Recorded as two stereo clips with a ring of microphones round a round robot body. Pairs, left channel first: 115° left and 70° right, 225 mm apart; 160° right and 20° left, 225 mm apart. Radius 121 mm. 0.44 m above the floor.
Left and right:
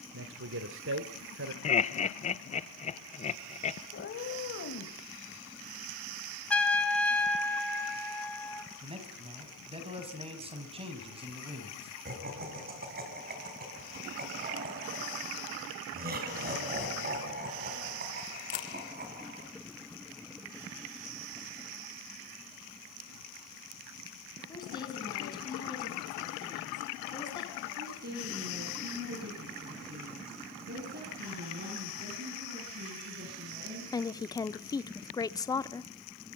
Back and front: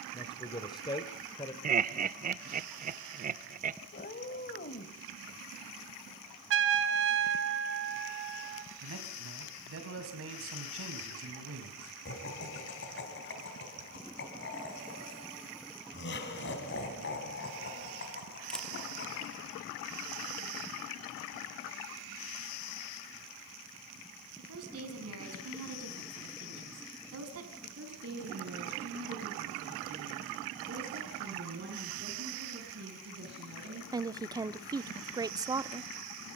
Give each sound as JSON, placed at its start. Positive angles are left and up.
{"t": 0.1, "sound": "a man speaking", "azimuth_deg": -90, "distance_m": 1.6}
{"t": 1.6, "sound": "laughter", "azimuth_deg": 65, "distance_m": 1.0}
{"t": 3.9, "sound": "a cat meowing", "azimuth_deg": 150, "distance_m": 1.6}
{"t": 6.5, "sound": "a trumpet", "azimuth_deg": 30, "distance_m": 2.5}
{"t": 8.8, "sound": "a man speaking", "azimuth_deg": 0, "distance_m": 4.5}
{"t": 12.1, "sound": "laughter", "azimuth_deg": -115, "distance_m": 4.0}
{"t": 18.5, "sound": "a camera shutter", "azimuth_deg": 115, "distance_m": 3.0}
{"t": 24.4, "sound": "a woman speaking", "azimuth_deg": 40, "distance_m": 5.0}
{"t": 27.6, "sound": "a woman speaking", "azimuth_deg": -20, "distance_m": 6.0}
{"t": 33.9, "sound": "a woman speaking", "azimuth_deg": 65, "distance_m": 0.7}